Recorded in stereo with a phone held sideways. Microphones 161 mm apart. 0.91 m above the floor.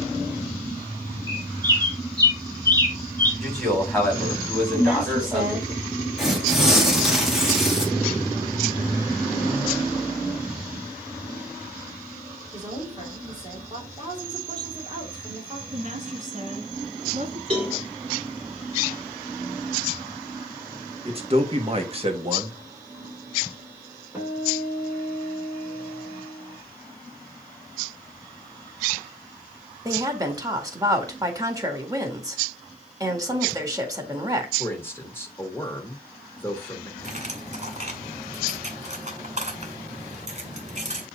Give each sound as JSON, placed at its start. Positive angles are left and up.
{"t": 1.3, "sound": "a bird", "side_deg": -25, "distance_m": 1.6}
{"t": 3.4, "sound": "a man speaking", "side_deg": 5, "distance_m": 3.5}
{"t": 4.7, "sound": "a woman speaking", "side_deg": -10, "distance_m": 3.5}
{"t": 6.2, "sound": "tearing paper", "side_deg": 0, "distance_m": 2.0}
{"t": 12.5, "sound": "a woman speaking", "side_deg": -25, "distance_m": 3.0}
{"t": 15.7, "sound": "a woman speaking", "side_deg": -50, "distance_m": 1.9}
{"t": 17.5, "sound": "a cowbell", "side_deg": -40, "distance_m": 3.0}
{"t": 21.1, "sound": "a man speaking", "side_deg": -35, "distance_m": 1.3}
{"t": 24.1, "sound": "a guitar", "side_deg": -15, "distance_m": 3.0}
{"t": 29.9, "sound": "a woman speaking", "side_deg": -20, "distance_m": 1.7}
{"t": 34.6, "sound": "a man speaking", "side_deg": 15, "distance_m": 1.4}
{"t": 37.0, "sound": "cutlery clinking", "side_deg": -45, "distance_m": 2.0}